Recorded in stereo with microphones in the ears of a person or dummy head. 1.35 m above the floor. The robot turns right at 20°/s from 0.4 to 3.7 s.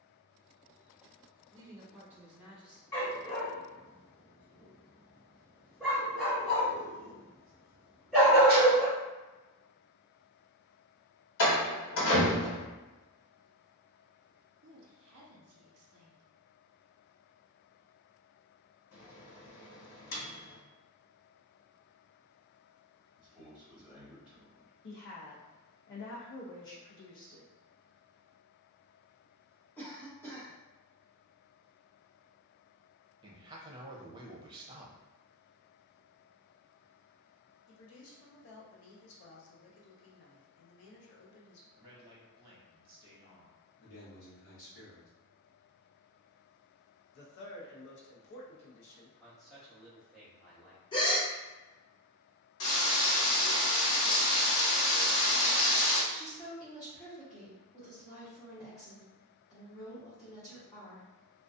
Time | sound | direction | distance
1.5 | a woman speaking | 25° right (ahead or behind) | 1.0 m
2.9 | a dog barking | 15° left (ahead or behind) | 0.9 m
11.4 | a door slam | 75° left (ahead or behind) | 1.4 m
14.6 | a woman speaking | 80° right | 0.9 m
18.9 | a microwave | 75° left (ahead or behind) | 1.5 m
23.1 | a man speaking | 5° right (ahead or behind) | 1.5 m
24.8 | a woman speaking | 60° left (ahead or behind) | 0.7 m
29.8 | a cough | 10° left (ahead or behind) | 0.8 m
33.2 | a man speaking | 25° right (ahead or behind) | 0.6 m
37.7 | a woman speaking | 85° left | 0.9 m
41.8 | a man speaking | 20° right (ahead or behind) | 0.6 m
43.8 | a man speaking | 75° left (ahead or behind) | 1.0 m
47.1 | a man speaking | 70° left (ahead or behind) | 0.7 m
49.2 | a man speaking | 5° left (ahead or behind) | 0.9 m
50.9 | a gasp | 25° left (ahead or behind) | 0.5 m
52.6 | frying | 75° left (ahead or behind) | 1.0 m
56.1 | a woman speaking | 5° left (ahead or behind) | 1.1 m